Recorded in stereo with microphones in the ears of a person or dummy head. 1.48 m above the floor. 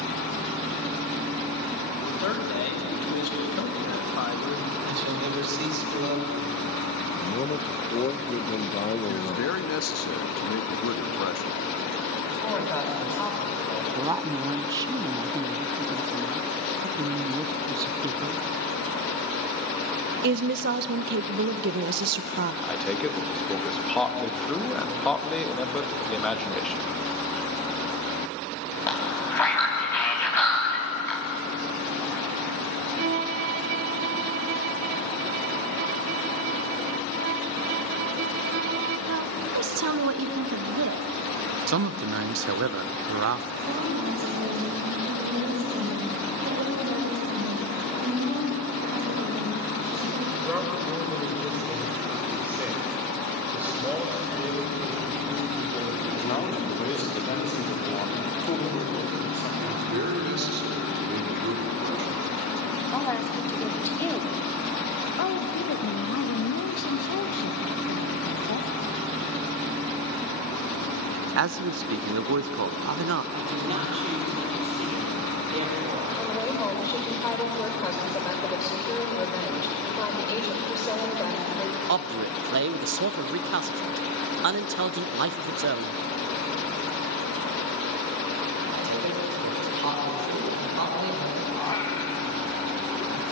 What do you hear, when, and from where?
2.0 s a man speaking: 80° left, 4 m
4.8 s a man speaking: 60° right (ahead or behind), 4.5 m
7.2 s a man speaking: 30° left (ahead or behind), 0.9 m
9.1 s a man speaking: 75° left (ahead or behind), 1.7 m
12.3 s a man speaking: 15° left (ahead or behind), 6 m
13.9 s a woman speaking: 20° right (ahead or behind), 0.6 m
20.2 s a woman speaking: 60° right (ahead or behind), 0.8 m
22.6 s a man speaking: 5° left (ahead or behind), 1.7 m
28.9 s a man speaking: 15° left (ahead or behind), 3 m
33.0 s a violin: 50° right (ahead or behind), 0.7 m
39.1 s a woman speaking: 70° right (ahead or behind), 1.2 m
41.7 s a man speaking: 65° right (ahead or behind), 0.7 m
43.5 s a woman speaking: 45° right (ahead or behind), 6.5 m
50.4 s a man speaking: 10° right (ahead or behind), 6 m
56.1 s a man speaking: 35° left (ahead or behind), 3 m
59.6 s a man speaking: 60° right (ahead or behind), 4.5 m
62.9 s a woman speaking: 15° left (ahead or behind), 3 m
65.2 s a woman speaking: 80° left, 1.6 m
71.4 s a man speaking: 65° right (ahead or behind), 0.7 m
73.3 s a woman speaking: 30° right (ahead or behind), 4.5 m
76.2 s a woman speaking: 20° left (ahead or behind), 6 m
81.9 s a man speaking: 60° right (ahead or behind), 0.8 m
88.7 s a man speaking: 90° right, 5.5 m
91.5 s singing: 25° left (ahead or behind), 1.4 m